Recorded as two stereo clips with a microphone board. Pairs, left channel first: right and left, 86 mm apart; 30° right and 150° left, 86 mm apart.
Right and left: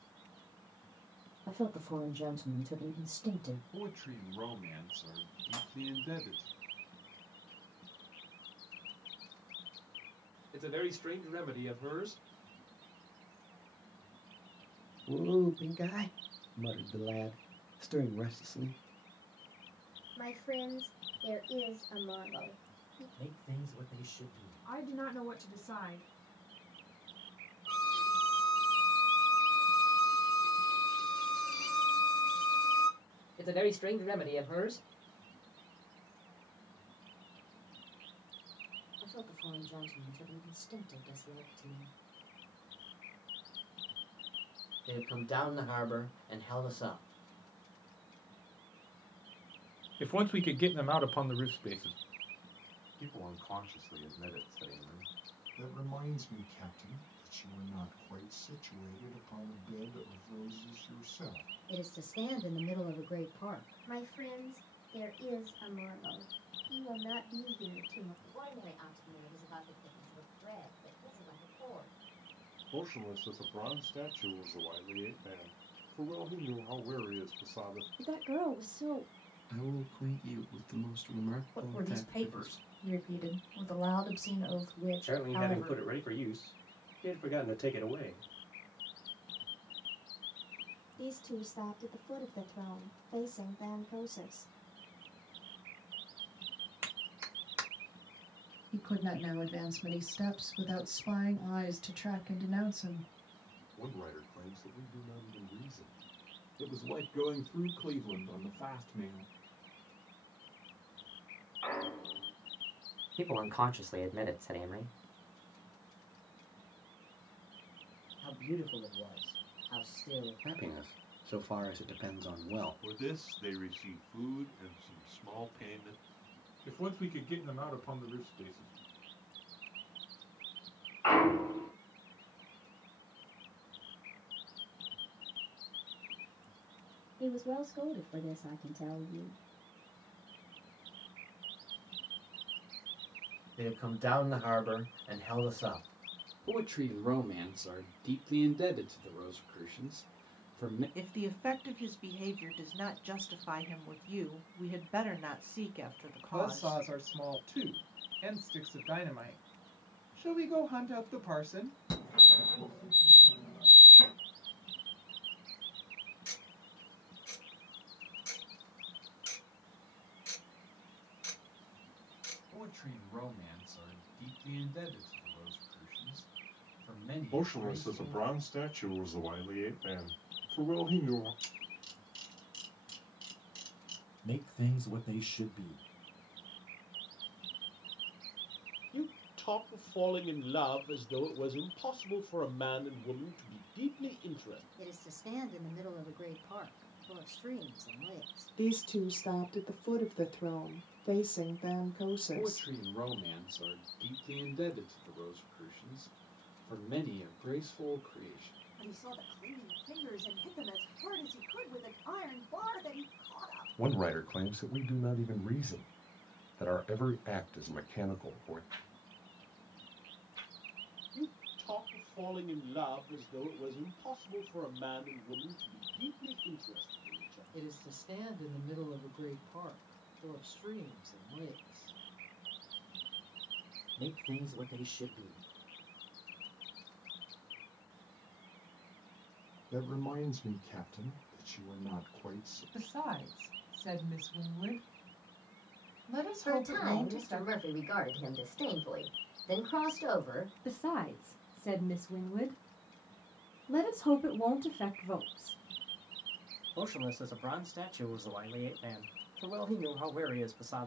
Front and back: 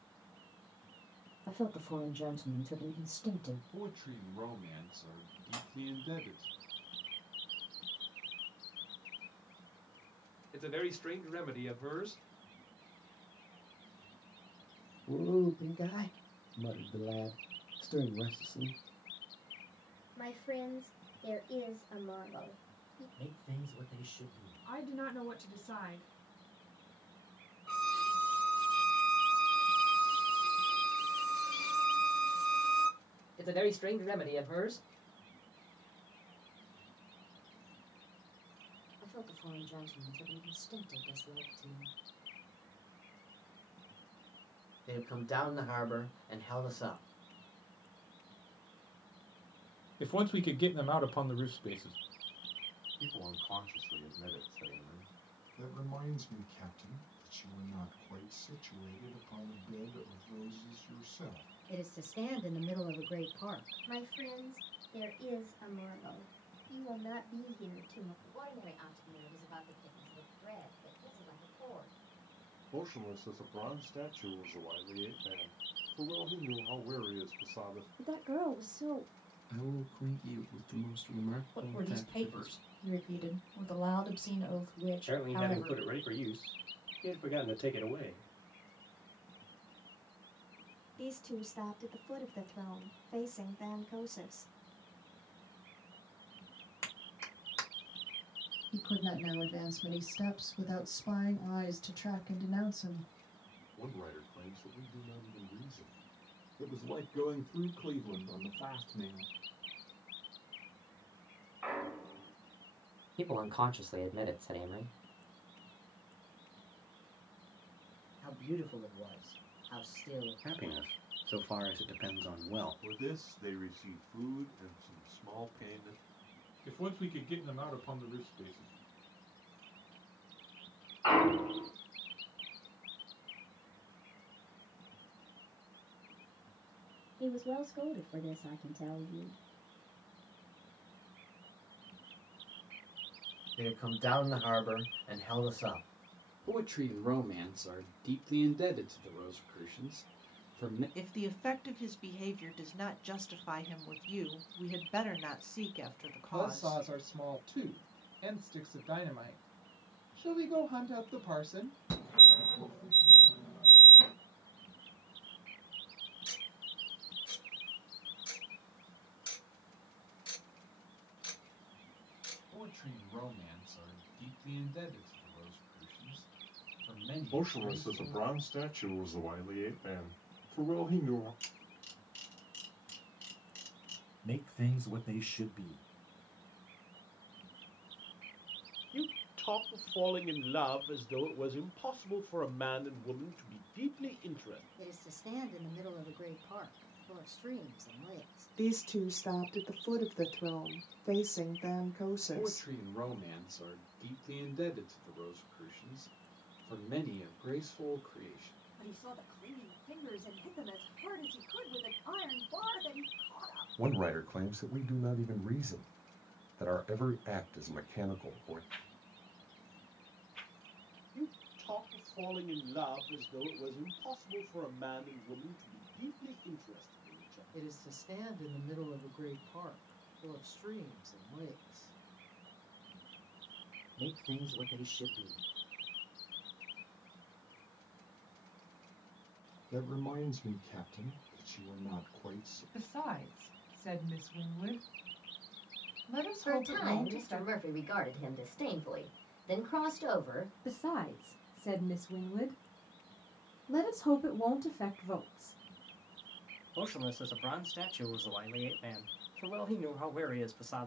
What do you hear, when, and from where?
1.5 s a woman speaking: 45° left, 0.7 m
3.7 s a man speaking: 145° left, 0.8 m
5.5 s a pop: 50° right, 1.6 m
10.5 s a man speaking: 50° left, 0.9 m
15.1 s a man speaking: 5° right, 0.6 m
20.2 s a woman speaking: 45° right, 1.2 m
23.2 s a man speaking: 35° right, 1.6 m
24.6 s a woman speaking: 35° right, 1.9 m
27.7 s a violin: 115° right, 0.7 m
33.4 s a man speaking: 65° right, 1.0 m
39.0 s a woman speaking: 65° right, 1.2 m
44.9 s a man speaking: 75° right, 1.0 m
50.0 s a man speaking: 20° right, 0.5 m
53.0 s a man speaking: 40° right, 1.6 m
55.6 s a man speaking: 35° right, 1.8 m
61.7 s a woman speaking: 95° right, 0.7 m
63.9 s a woman speaking: 40° right, 1.7 m
68.2 s a woman speaking: 60° right, 1.4 m
72.7 s a man speaking: 125° left, 0.5 m
78.0 s a woman speaking: 120° left, 0.6 m
79.5 s a man speaking: 15° right, 1.3 m
81.5 s a woman speaking: 35° right, 1.7 m
85.1 s a man speaking: 45° right, 1.2 m
91.0 s a woman speaking: 110° right, 0.8 m
96.8 s a clap: 30° left, 1.0 m
98.7 s a woman speaking: 10° left, 1.2 m
103.8 s a man speaking: 50° right, 1.3 m
106.6 s a man speaking: 35° right, 0.8 m
111.6 s a clunk: 135° right, 0.7 m
113.2 s a man speaking: 155° left, 0.7 m
118.2 s a man speaking: 100° right, 1.2 m
120.4 s a man speaking: 80° left, 0.6 m
122.8 s a man speaking: straight behind, 0.7 m
126.7 s a man speaking: 30° right, 1.8 m
131.0 s a clunk: 40° right, 1.9 m
137.2 s a woman speaking: 125° left, 0.9 m
143.6 s a man speaking: 35° left, 1.1 m
146.4 s a man speaking: 120° left, 0.6 m
150.9 s a woman speaking: 40° left, 0.6 m
156.3 s a woman speaking: 150° left, 0.8 m
161.9 s a fire alarm: 85° right, 1.9 m
166.2 s ticking: 30° right, 1.6 m
172.5 s a man speaking: 30° right, 1.7 m
177.3 s a man speaking: 50° right, 1.5 m
181.4 s a camera shutter: 90° right, 1.6 m
184.2 s a man speaking: 100° right, 0.7 m
188.9 s a man speaking: 100° right, 0.5 m
194.8 s a woman speaking: 120° left, 0.6 m
198.6 s a woman speaking: 85° right, 0.8 m
202.3 s a man speaking: 75° right, 1.2 m
208.8 s a woman speaking: 45° right, 1.3 m
213.8 s a man speaking: 155° right, 0.6 m
218.7 s a whoosh: 50° left, 0.5 m
221.1 s a man speaking: 110° left, 0.9 m
227.5 s a woman speaking: 100° left, 0.8 m
234.0 s a man speaking: 115° left, 0.7 m
239.7 s a man speaking: 25° right, 0.7 m
242.7 s a woman speaking: 40° left, 1.2 m
246.4 s a woman speaking: 40° right, 1.5 m
250.7 s a woman speaking: 40° right, 0.5 m
256.8 s a man speaking: 55° left, 0.6 m